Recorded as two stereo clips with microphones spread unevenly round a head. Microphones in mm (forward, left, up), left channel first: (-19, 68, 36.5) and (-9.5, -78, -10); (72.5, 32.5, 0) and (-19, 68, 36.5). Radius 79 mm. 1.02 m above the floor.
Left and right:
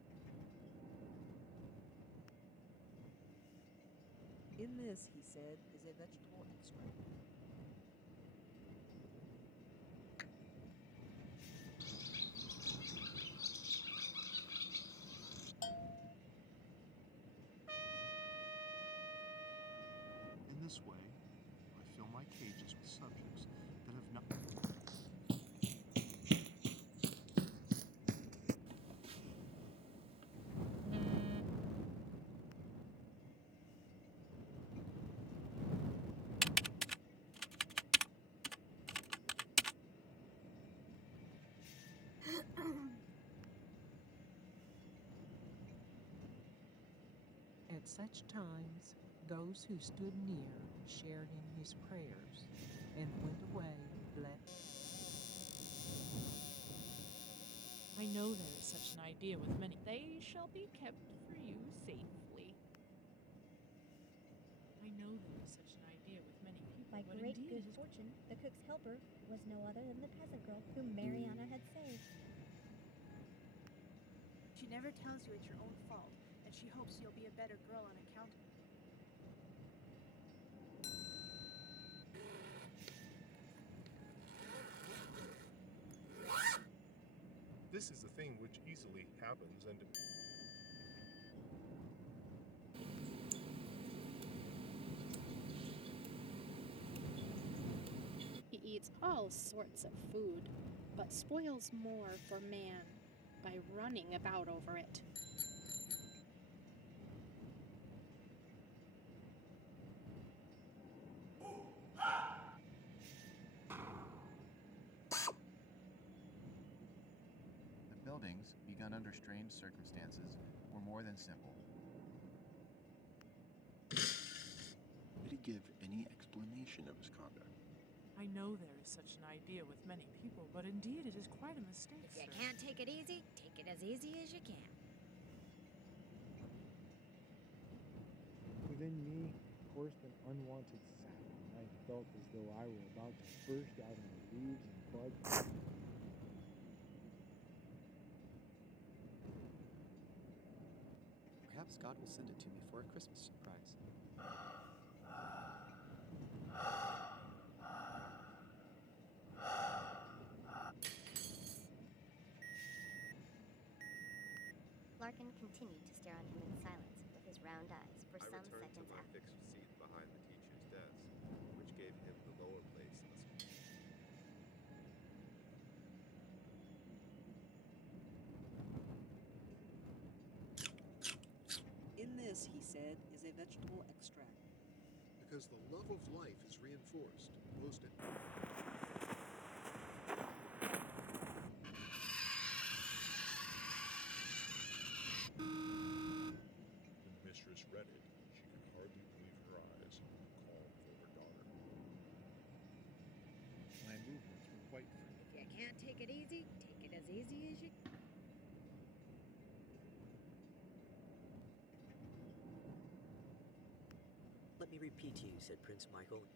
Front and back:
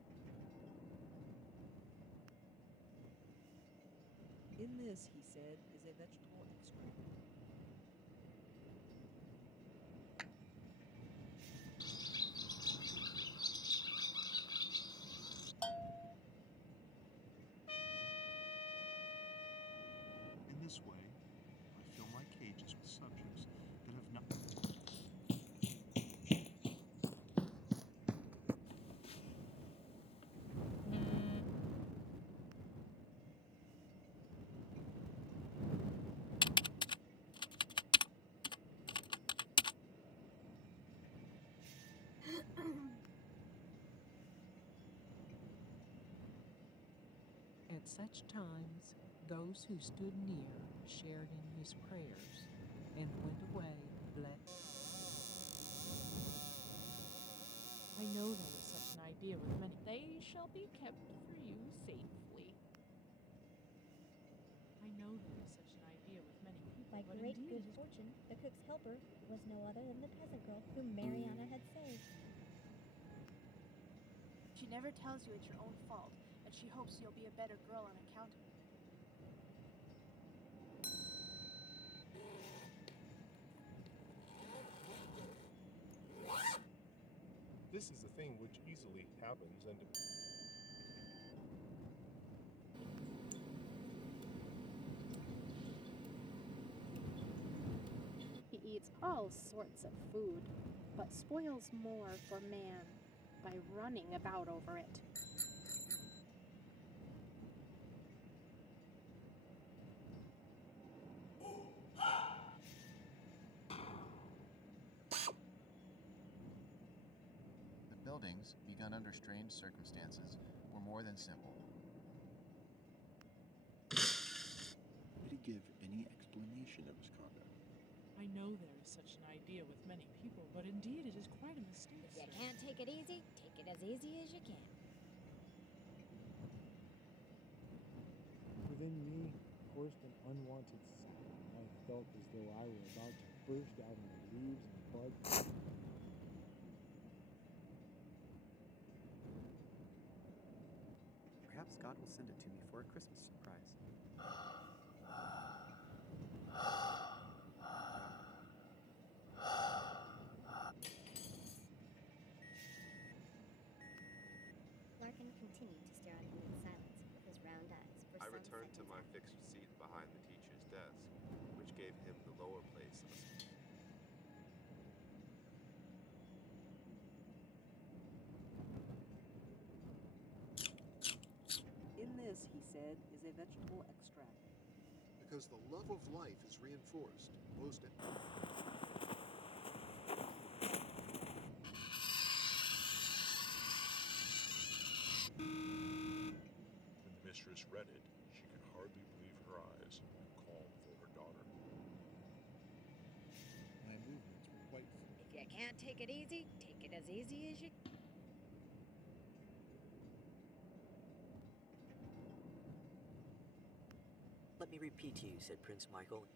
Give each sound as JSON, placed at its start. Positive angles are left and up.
{"t": 4.6, "sound": "a woman speaking", "azimuth_deg": -170}
{"t": 10.2, "sound": "a clap", "azimuth_deg": 80}
{"t": 11.8, "sound": "a bird", "azimuth_deg": 25}
{"t": 15.6, "sound": "a bell", "azimuth_deg": 60}
{"t": 17.7, "sound": "a trumpet", "azimuth_deg": -10}
{"t": 20.5, "sound": "a man speaking", "azimuth_deg": -25}
{"t": 24.3, "sound": "running footsteps", "azimuth_deg": 0}
{"t": 28.7, "sound": "a phone buzzing", "azimuth_deg": -35}
{"t": 36.4, "sound": "typing on a keyboard", "azimuth_deg": 0}
{"t": 42.2, "sound": "throat clearing", "azimuth_deg": -165}
{"t": 47.7, "sound": "a woman speaking", "azimuth_deg": -35}
{"t": 54.5, "sound": "a cupboard door", "azimuth_deg": 110}
{"t": 58.0, "sound": "a woman speaking", "azimuth_deg": -130}
{"t": 59.9, "sound": "a woman speaking", "azimuth_deg": -45}
{"t": 64.8, "sound": "a woman speaking", "azimuth_deg": -100}
{"t": 66.9, "sound": "a woman speaking", "azimuth_deg": -45}
{"t": 71.0, "sound": "a piano", "azimuth_deg": 70}
{"t": 74.6, "sound": "a woman speaking", "azimuth_deg": 115}
{"t": 80.8, "sound": "a chime", "azimuth_deg": 85}
{"t": 82.1, "sound": "a zipper", "azimuth_deg": -65}
{"t": 87.7, "sound": "a man speaking", "azimuth_deg": -60}
{"t": 89.9, "sound": "a chime", "azimuth_deg": 110}
{"t": 92.7, "sound": "a running tap", "azimuth_deg": -140}
{"t": 98.5, "sound": "a woman speaking", "azimuth_deg": -125}
{"t": 105.2, "sound": "a bicycle bell", "azimuth_deg": 40}
{"t": 111.4, "sound": "a shout", "azimuth_deg": -5}
{"t": 113.7, "sound": "an explosion", "azimuth_deg": -10}
{"t": 115.1, "sound": "a drill", "azimuth_deg": 160}
{"t": 117.9, "sound": "a man speaking", "azimuth_deg": 25}
{"t": 123.9, "sound": "breaking glass", "azimuth_deg": 70}
{"t": 125.2, "sound": "a man speaking", "azimuth_deg": -165}
{"t": 128.2, "sound": "a woman speaking", "azimuth_deg": -155}
{"t": 132.0, "sound": "a woman speaking", "azimuth_deg": -65}
{"t": 138.7, "sound": "a man speaking", "azimuth_deg": 0}
{"t": 145.2, "sound": "chopping", "azimuth_deg": -10}
{"t": 151.5, "sound": "a man speaking", "azimuth_deg": -65}
{"t": 154.2, "sound": "breathing", "azimuth_deg": 20}
{"t": 160.8, "sound": "cutlery clinking", "azimuth_deg": -60}
{"t": 162.4, "sound": "a ringtone", "azimuth_deg": -100}
{"t": 165.0, "sound": "a woman speaking", "azimuth_deg": -170}
{"t": 168.2, "sound": "a man speaking", "azimuth_deg": 65}
{"t": 173.4, "sound": "dishes clattering", "azimuth_deg": -45}
{"t": 180.6, "sound": "chewing", "azimuth_deg": 10}
{"t": 182.0, "sound": "a woman speaking", "azimuth_deg": -120}
{"t": 185.2, "sound": "a man speaking", "azimuth_deg": 105}
{"t": 188.0, "sound": "footsteps", "azimuth_deg": 20}
{"t": 191.6, "sound": "cutlery clinking", "azimuth_deg": 25}
{"t": 195.4, "sound": "an alarm", "azimuth_deg": -25}
{"t": 197.0, "sound": "a man speaking", "azimuth_deg": 65}
{"t": 203.8, "sound": "a man speaking", "azimuth_deg": 0}
{"t": 205.2, "sound": "a woman speaking", "azimuth_deg": 65}
{"t": 207.8, "sound": "an explosion", "azimuth_deg": -5}
{"t": 214.6, "sound": "a man speaking", "azimuth_deg": 85}